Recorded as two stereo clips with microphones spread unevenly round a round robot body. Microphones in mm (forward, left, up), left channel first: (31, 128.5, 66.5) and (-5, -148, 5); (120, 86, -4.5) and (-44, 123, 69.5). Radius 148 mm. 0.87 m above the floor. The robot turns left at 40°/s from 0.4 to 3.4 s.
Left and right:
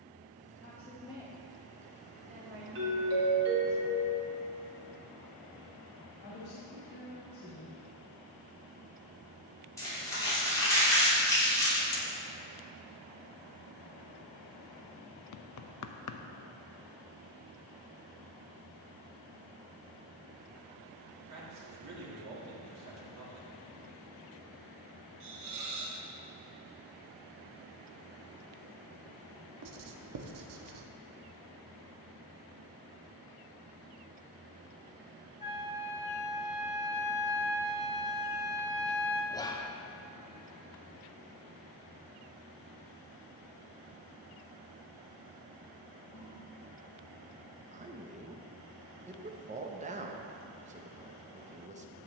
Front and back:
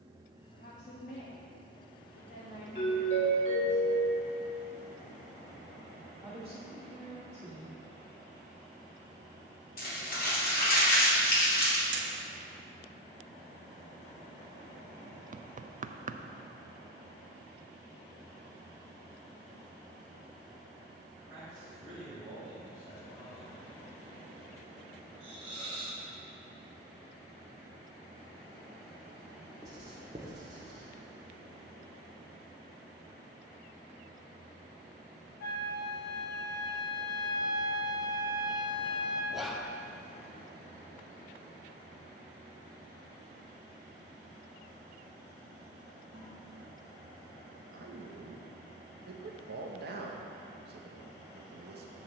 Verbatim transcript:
Perhaps it's really evolving into psychology. I mean, it could fall down, said the bunny, with a whisper.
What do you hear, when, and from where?
0.5 s a woman speaking: 30° left, 1.7 m; by 3.8 s 85° right, 1.7 m
2.8 s a doorbell: 65° right, 1.9 m; by 4.4 s 90° right, 1.9 m
6.2 s a woman speaking: 90° left, 1.7 m
9.8 s crumpling: straight ahead, 3 m
11.9 s hammering: 145° left, 1.2 m
15.3 s knocking: 110° left, 0.6 m
21.2 s a man speaking: 100° right, 2 m
25.2 s a hiss: 120° right, 1.7 m
29.6 s writing: 125° right, 0.6 m
35.4 s a flute: 15° left, 1.2 m
39.3 s whispering: 5° right, 0.5 m
46.1 s a toilet flushing: 10° left, 2.5 m
47.7 s a man speaking: 145° right, 0.7 m